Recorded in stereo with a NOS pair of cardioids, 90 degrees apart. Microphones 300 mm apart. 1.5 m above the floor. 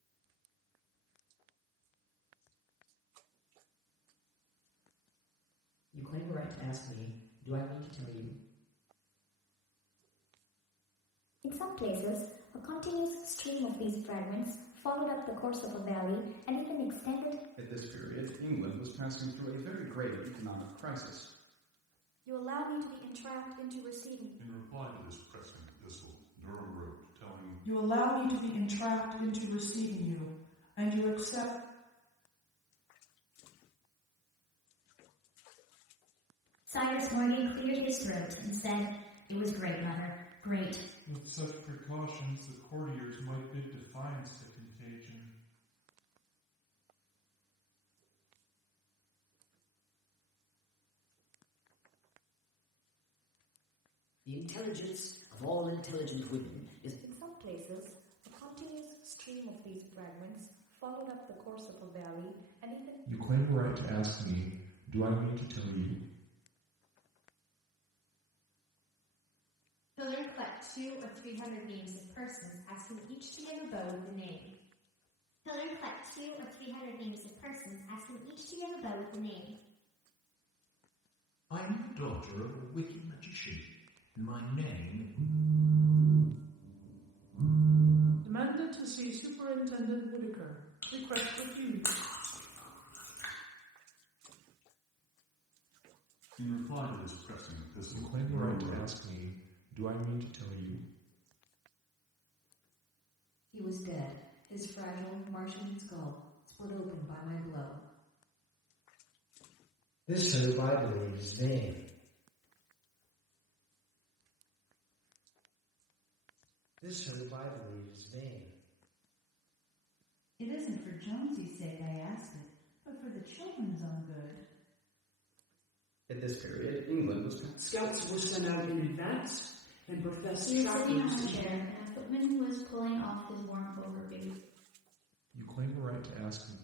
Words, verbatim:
You claim the right to ask me, do I need to tell you? In some places, a continuous stream of these fragments followed up the course of a valley and even extended. At this period, England was passing through a very grave economic crisis. You allow me to be entrapped into receiving. In reply to this pressing epistle, Durham wrote, telling you allow me to be entrapped into receiving you, and you accept. Cyrus Morgan cleared his throat and said, "It was great, Mother, great." With such precautions, the courtiers might bid defiance to contagion. The intelligence of all intelligent women is... In some places, a continuous stream of these fragments followed up the course of a valley and even... You claim the right to ask me, do I need to tell you? Pillar collect two or three hundred names of persons, asking each to give a bow with a name. Pillar collect two or three hundred names of persons, asking each to give a bow with a name. I am the daughter of a wicked magician, and my name... Demanded to see Superintendent Whitaker. Request refused. In reply to this pressing epistle, you claim the right to ask me, do I mean to tell you? He was dead, his fragile Martian skull split open by my blow. This hope, I believe, is vain. This hope, I believe, is vain. It isn't for Jonesy's sake I asked it, but for the children's own good. At this period, England was... Scouts were sent out in advance, and Professor... He was sitting on a chair, and a footman was pulling off his warm overcoat. You claim the right to ask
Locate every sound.
5.9 s a man speaking: 60° left, 0.7 m
11.4 s a woman speaking: 55° left, 0.6 m
17.6 s a man speaking: 50° right, 0.6 m
22.3 s a woman speaking: 65° right, 0.5 m
24.4 s a man speaking: 70° right, 0.7 m
27.6 s a woman speaking: 40° left, 0.8 m
36.7 s a woman speaking: 35° left, 0.8 m
41.1 s a man speaking: 40° left, 0.8 m
54.3 s a man speaking: 60° left, 0.6 m
57.0 s a woman speaking: 65° right, 0.6 m
63.1 s a man speaking: 50° right, 0.6 m
70.0 s a woman speaking: 50° left, 0.8 m
75.5 s a woman speaking: 40° left, 1.0 m
81.5 s a man speaking: 55° left, 0.8 m
85.2 s a phone buzzing: 70° right, 0.8 m
88.2 s a woman speaking: 60° right, 0.6 m
90.8 s chewing: 10° left, 0.5 m
96.4 s a man speaking: 45° left, 0.9 m
97.9 s a man speaking: 60° right, 0.5 m
103.5 s a woman speaking: 30° left, 0.7 m
110.1 s a man speaking: 50° left, 0.7 m
116.8 s a man speaking: 70° right, 0.6 m
120.4 s a woman speaking: 45° left, 0.9 m
126.1 s a man speaking: 60° right, 0.5 m
127.6 s a woman speaking: 45° left, 0.5 m
130.5 s a woman speaking: 35° left, 0.5 m
135.3 s a man speaking: 55° right, 0.5 m